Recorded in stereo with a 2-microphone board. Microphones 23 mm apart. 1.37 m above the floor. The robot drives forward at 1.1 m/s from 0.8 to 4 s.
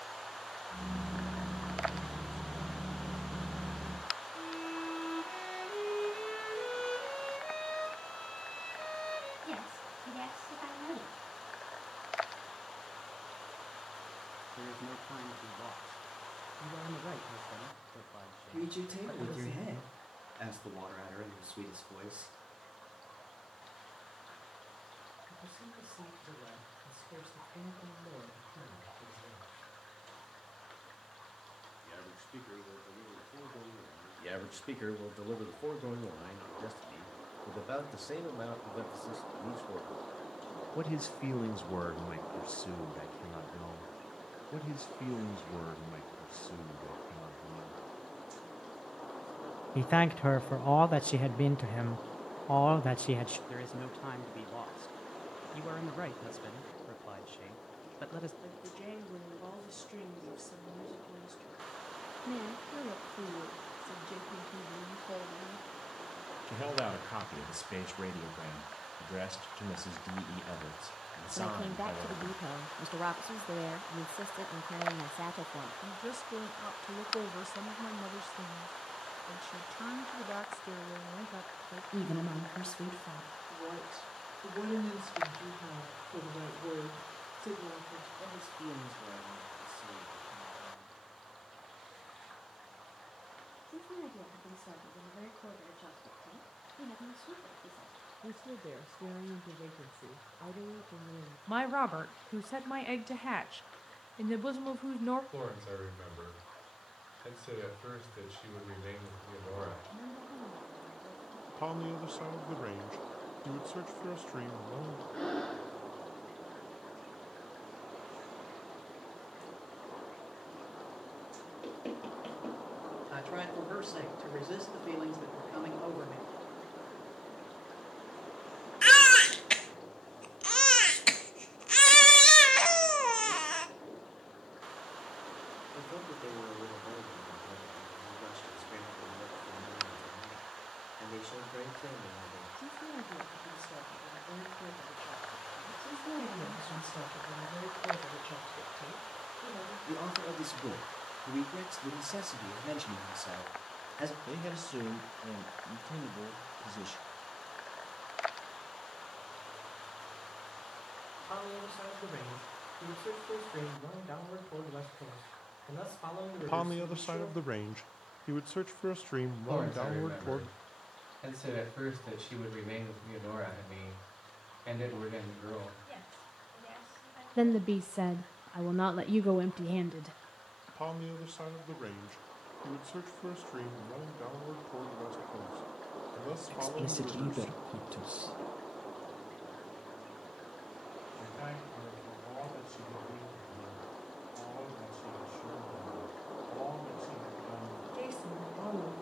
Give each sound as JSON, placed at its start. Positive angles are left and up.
{"t": 4.3, "sound": "a violin", "side_deg": 45, "distance_m": 7.0}
{"t": 9.4, "sound": "a woman speaking", "side_deg": -55, "distance_m": 9.5}
{"t": 14.6, "sound": "a man speaking", "side_deg": 25, "distance_m": 1.5}
{"t": 18.5, "sound": "a man speaking", "side_deg": -75, "distance_m": 3.0}
{"t": 25.3, "sound": "a man speaking", "side_deg": -80, "distance_m": 6.0}
{"t": 31.8, "sound": "a man speaking", "side_deg": 30, "distance_m": 3.5}
{"t": 34.2, "sound": "a man speaking", "side_deg": 0, "distance_m": 2.5}
{"t": 40.8, "sound": "a man speaking", "side_deg": 55, "distance_m": 0.9}
{"t": 44.5, "sound": "a man speaking", "side_deg": 60, "distance_m": 1.0}
{"t": 49.8, "sound": "a man speaking", "side_deg": 65, "distance_m": 0.5}
{"t": 53.5, "sound": "a man speaking", "side_deg": 45, "distance_m": 0.6}
{"t": 58.4, "sound": "a woman speaking", "side_deg": 20, "distance_m": 3.0}
{"t": 62.2, "sound": "a woman speaking", "side_deg": -40, "distance_m": 1.6}
{"t": 66.5, "sound": "a man speaking", "side_deg": -30, "distance_m": 2.5}
{"t": 71.4, "sound": "a woman speaking", "side_deg": -70, "distance_m": 1.0}
{"t": 75.8, "sound": "a woman speaking", "side_deg": -10, "distance_m": 0.8}
{"t": 81.9, "sound": "a woman speaking", "side_deg": 50, "distance_m": 1.5}
{"t": 83.5, "sound": "a woman speaking", "side_deg": -35, "distance_m": 3.5}
{"t": 88.2, "sound": "a man speaking", "side_deg": -45, "distance_m": 4.0}
{"t": 93.7, "sound": "a woman speaking", "side_deg": 45, "distance_m": 3.0}
{"t": 98.2, "sound": "a woman speaking", "side_deg": -50, "distance_m": 1.1}
{"t": 101.5, "sound": "a woman speaking", "side_deg": -5, "distance_m": 1.2}
{"t": 105.3, "sound": "a man speaking", "side_deg": -30, "distance_m": 5.5}
{"t": 109.9, "sound": "a woman speaking", "side_deg": -25, "distance_m": 2.0}
{"t": 111.5, "sound": "a man speaking", "side_deg": -30, "distance_m": 0.8}
{"t": 115.1, "sound": "breathing", "side_deg": 35, "distance_m": 3.5}
{"t": 121.6, "sound": "knocking", "side_deg": -20, "distance_m": 6.0}
{"t": 123.1, "sound": "a man speaking", "side_deg": -50, "distance_m": 3.0}
{"t": 128.8, "sound": "a baby crying", "side_deg": 45, "distance_m": 1.2}
{"t": 135.8, "sound": "a man speaking", "side_deg": -25, "distance_m": 5.0}
{"t": 142.6, "sound": "a woman speaking", "side_deg": 85, "distance_m": 3.0}
{"t": 145.8, "sound": "a woman speaking", "side_deg": 90, "distance_m": 5.0}
{"t": 149.9, "sound": "a man speaking", "side_deg": -30, "distance_m": 2.5}
{"t": 154.3, "sound": "a man speaking", "side_deg": -15, "distance_m": 1.7}
{"t": 161.2, "sound": "a man speaking", "side_deg": 85, "distance_m": 4.5}
{"t": 166.4, "sound": "a man speaking", "side_deg": 55, "distance_m": 0.6}
{"t": 169.5, "sound": "a man speaking", "side_deg": -40, "distance_m": 9.5}
{"t": 175.8, "sound": "a woman speaking", "side_deg": -20, "distance_m": 5.5}
{"t": 177.4, "sound": "a woman speaking", "side_deg": -30, "distance_m": 0.5}
{"t": 180.7, "sound": "a man speaking", "side_deg": -25, "distance_m": 1.8}
{"t": 186.5, "sound": "a woman speaking", "side_deg": -70, "distance_m": 1.2}
{"t": 191.2, "sound": "a man speaking", "side_deg": 40, "distance_m": 7.5}
{"t": 197.9, "sound": "a woman speaking", "side_deg": -35, "distance_m": 5.0}